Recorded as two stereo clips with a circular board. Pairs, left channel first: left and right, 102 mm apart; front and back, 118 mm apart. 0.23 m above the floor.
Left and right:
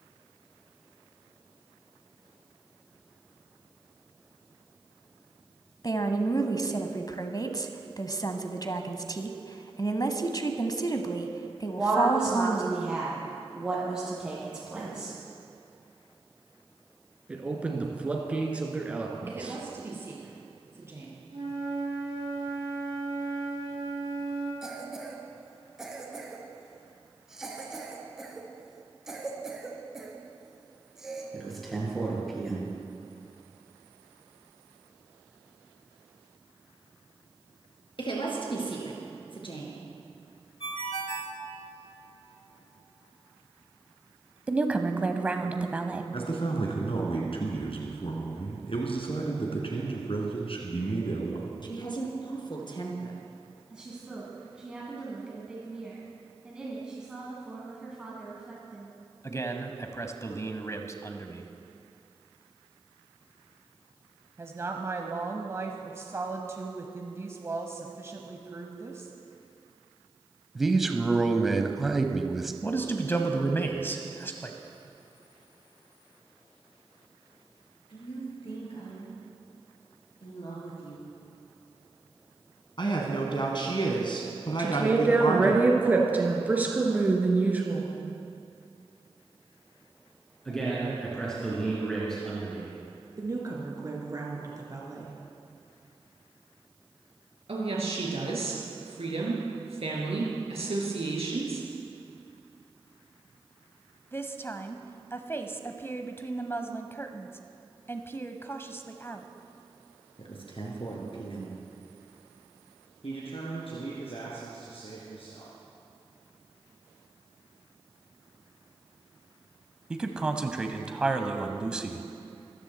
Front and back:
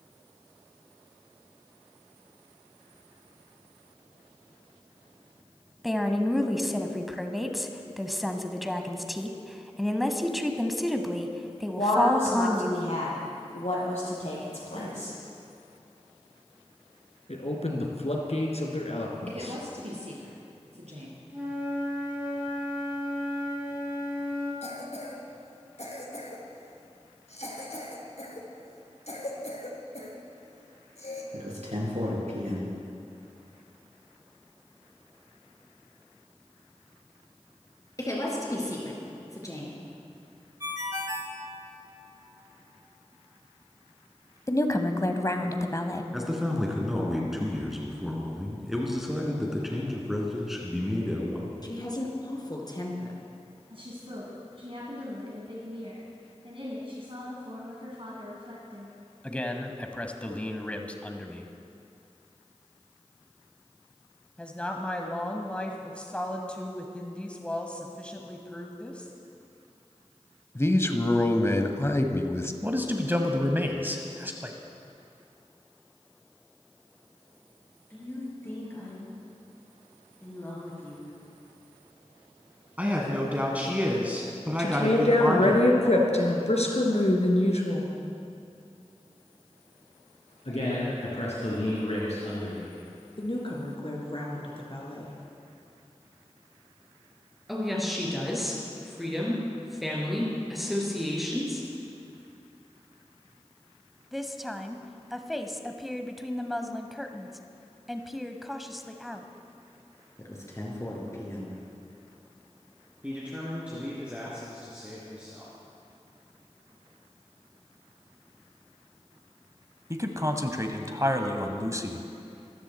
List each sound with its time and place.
5.8 s a woman speaking: 90° left, 1.2 m
11.8 s a woman speaking: 10° right, 7 m
17.3 s a man speaking: 15° right, 2.5 m
19.3 s a woman speaking: 155° right, 4.5 m
21.3 s a flute: 105° right, 6 m
24.6 s a cough: 5° right, 3 m
31.3 s a man speaking: straight behind, 5.5 m
38.0 s a woman speaking: 60° left, 4 m
40.6 s a ringtone: 120° left, 1.5 m
44.5 s a woman speaking: 25° right, 1.1 m
46.1 s a man speaking: 95° left, 2.5 m
51.6 s a woman speaking: 50° left, 2.5 m
53.7 s a woman speaking: 170° right, 2.5 m
59.2 s a man speaking: 70° left, 1.2 m
64.4 s a woman speaking: 70° right, 1.1 m
70.5 s a man speaking: 5° right, 1.0 m
72.6 s a man speaking: 130° left, 1.0 m
77.9 s a woman speaking: 70° left, 5 m
82.8 s a man speaking: 105° left, 1.6 m
84.6 s a woman speaking: 15° right, 3 m
90.5 s a man speaking: 5° left, 3 m
93.2 s a woman speaking: 35° right, 3.5 m
97.5 s a woman speaking: 90° right, 4.5 m
104.1 s a woman speaking: 95° left, 1.0 m
110.2 s a man speaking: 65° left, 4 m
113.0 s a man speaking: 100° left, 3 m
119.9 s a man speaking: 160° right, 1.2 m